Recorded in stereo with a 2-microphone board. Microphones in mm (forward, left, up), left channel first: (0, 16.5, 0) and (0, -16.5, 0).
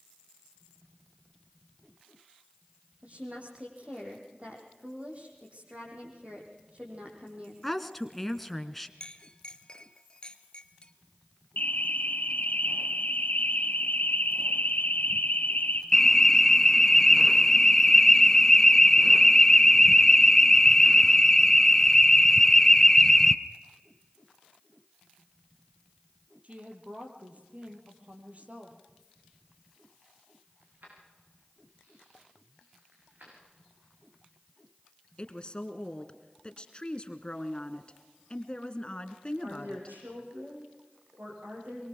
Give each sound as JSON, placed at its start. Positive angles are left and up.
{"t": 3.0, "sound": "a woman speaking", "side_deg": -45, "distance_m": 6.0}
{"t": 7.6, "sound": "a woman speaking", "side_deg": 5, "distance_m": 1.2}
{"t": 9.0, "sound": "a clink", "side_deg": 30, "distance_m": 1.3}
{"t": 11.6, "sound": "an alarm", "side_deg": 65, "distance_m": 3.0}
{"t": 15.9, "sound": "an alarm", "side_deg": 15, "distance_m": 0.9}
{"t": 26.4, "sound": "a woman speaking", "side_deg": -45, "distance_m": 3.5}
{"t": 30.6, "sound": "keys jangling", "side_deg": -70, "distance_m": 9.5}
{"t": 35.2, "sound": "a woman speaking", "side_deg": 30, "distance_m": 1.5}
{"t": 39.4, "sound": "a woman speaking", "side_deg": -70, "distance_m": 9.0}